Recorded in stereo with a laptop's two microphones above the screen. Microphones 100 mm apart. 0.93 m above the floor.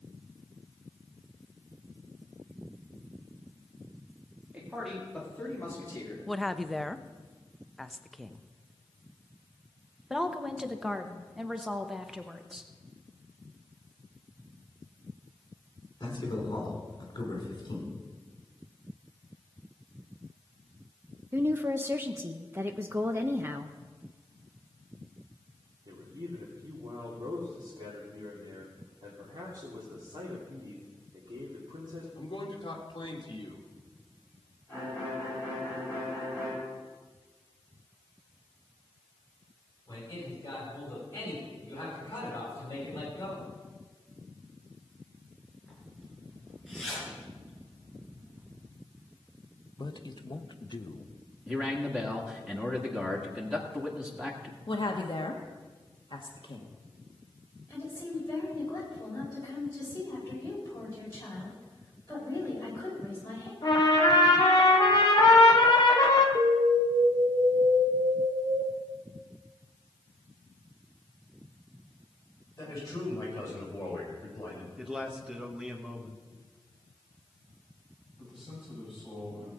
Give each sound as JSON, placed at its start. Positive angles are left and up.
{"t": 4.5, "sound": "a man speaking", "side_deg": -15, "distance_m": 2.0}
{"t": 6.3, "sound": "a woman speaking", "side_deg": 0, "distance_m": 0.6}
{"t": 10.1, "sound": "a woman speaking", "side_deg": -5, "distance_m": 1.0}
{"t": 16.0, "sound": "a man speaking", "side_deg": 45, "distance_m": 3.0}
{"t": 21.3, "sound": "a woman speaking", "side_deg": -20, "distance_m": 0.6}
{"t": 25.9, "sound": "a man speaking", "side_deg": -55, "distance_m": 2.5}
{"t": 32.2, "sound": "a man speaking", "side_deg": 55, "distance_m": 1.6}
{"t": 34.7, "sound": "a violin", "side_deg": 20, "distance_m": 6.0}
{"t": 39.9, "sound": "a man speaking", "side_deg": 30, "distance_m": 4.5}
{"t": 45.7, "sound": "a zipper", "side_deg": 5, "distance_m": 3.0}
{"t": 49.8, "sound": "a man speaking", "side_deg": 50, "distance_m": 0.7}
{"t": 51.5, "sound": "a man speaking", "side_deg": -5, "distance_m": 1.8}
{"t": 54.7, "sound": "a woman speaking", "side_deg": 55, "distance_m": 1.0}
{"t": 57.7, "sound": "a woman speaking", "side_deg": 25, "distance_m": 3.5}
{"t": 63.6, "sound": "a trumpet", "side_deg": 45, "distance_m": 1.6}
{"t": 66.3, "sound": "an alarm", "side_deg": -85, "distance_m": 1.9}
{"t": 72.6, "sound": "a man speaking", "side_deg": 30, "distance_m": 4.5}
{"t": 74.8, "sound": "a man speaking", "side_deg": -10, "distance_m": 1.0}
{"t": 78.2, "sound": "a man speaking", "side_deg": -10, "distance_m": 7.0}